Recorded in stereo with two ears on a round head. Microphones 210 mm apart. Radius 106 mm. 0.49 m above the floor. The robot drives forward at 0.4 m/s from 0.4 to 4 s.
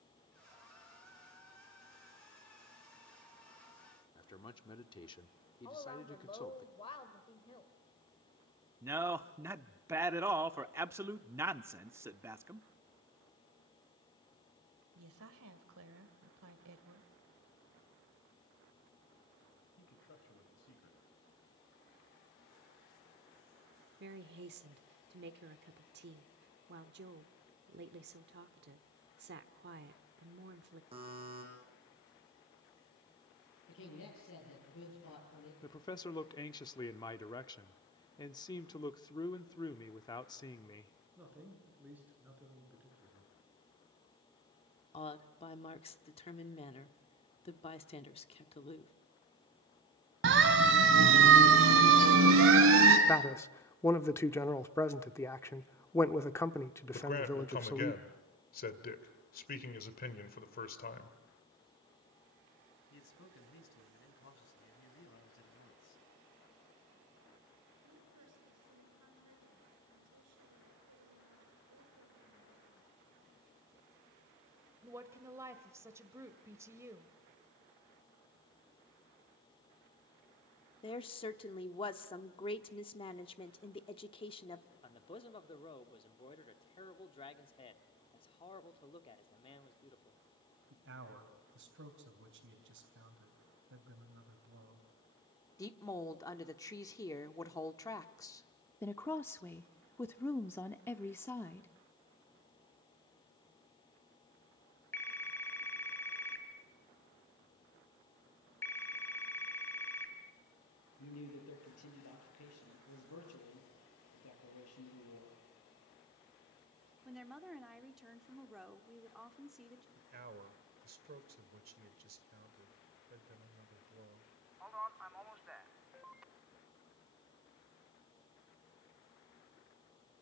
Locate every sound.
4.2 s a man speaking: 20° left (ahead or behind), 1.1 m
5.7 s a woman speaking: 20° left (ahead or behind), 2.0 m
8.8 s a man speaking: 10° right (ahead or behind), 0.7 m
14.9 s a woman speaking: 65° right (ahead or behind), 2 m
19.8 s a man speaking: 60° left (ahead or behind), 3.5 m
24.0 s a woman speaking: 45° right (ahead or behind), 1.1 m
30.9 s a buzzer: 25° right (ahead or behind), 8 m
33.7 s a man speaking: 60° left (ahead or behind), 10 m
35.6 s a man speaking: 15° left (ahead or behind), 0.8 m
41.2 s a man speaking: 10° right (ahead or behind), 7.5 m
44.9 s a woman speaking: 25° left (ahead or behind), 1.1 m
50.2 s a siren: 55° right (ahead or behind), 2.5 m; by 53.0 s 65° right (ahead or behind), 3.5 m
53.1 s a man speaking: 10° left (ahead or behind), 0.8 m
56.9 s a man speaking: 40° left (ahead or behind), 2.5 m
62.9 s a man speaking: 55° left (ahead or behind), 4 m
67.8 s a woman speaking: 80° right, 6.5 m
74.8 s a woman speaking: 10° right (ahead or behind), 1.8 m
80.8 s a woman speaking: 20° left (ahead or behind), 1.0 m
84.8 s a man speaking: 20° left (ahead or behind), 1.2 m
90.7 s a man speaking: 55° right (ahead or behind), 3.5 m
95.6 s a woman speaking: 15° left (ahead or behind), 1.1 m
98.8 s a woman speaking: 10° left (ahead or behind), 0.7 m
104.9 s a phone ringing: 10° left (ahead or behind), 2.5 m
111.0 s a man speaking: 75° left (ahead or behind), 9.5 m
117.0 s a woman speaking: centre (ahead or behind), 1.3 m
120.0 s a man speaking: 40° right (ahead or behind), 2 m
124.6 s a man speaking: 5° right (ahead or behind), 0.7 m